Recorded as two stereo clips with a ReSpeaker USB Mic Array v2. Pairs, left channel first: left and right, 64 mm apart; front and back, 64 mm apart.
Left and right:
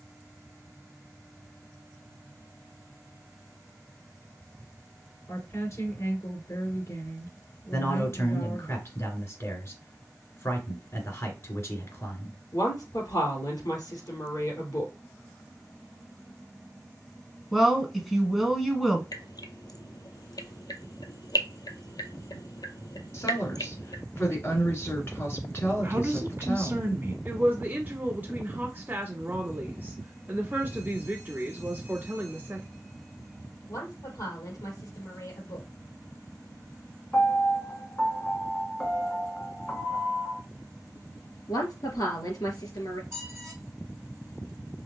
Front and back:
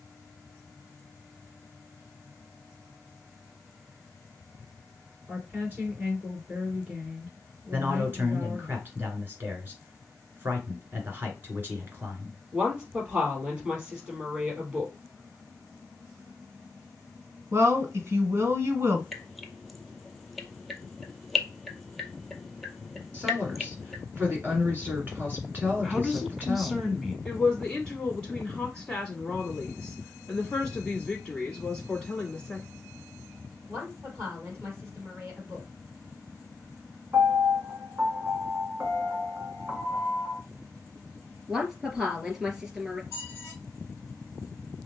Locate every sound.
5.3 s a woman speaking: 120° left, 2.5 m
7.7 s a man speaking: 125° left, 2 m
12.5 s a woman speaking: 110° left, 3.5 m
17.5 s a woman speaking: straight behind, 1.3 m
19.1 s dripping: 85° left, 0.7 m
23.1 s a woman speaking: 130° left, 2 m
25.8 s a man speaking: 95° right, 1.3 m
27.2 s a woman speaking: 75° right, 1.6 m
33.7 s a woman speaking: 125° left, 3.5 m
37.1 s a piano: 140° left, 1.4 m
41.5 s a woman speaking: 100° left, 3 m
43.1 s a squeak: 45° right, 1.2 m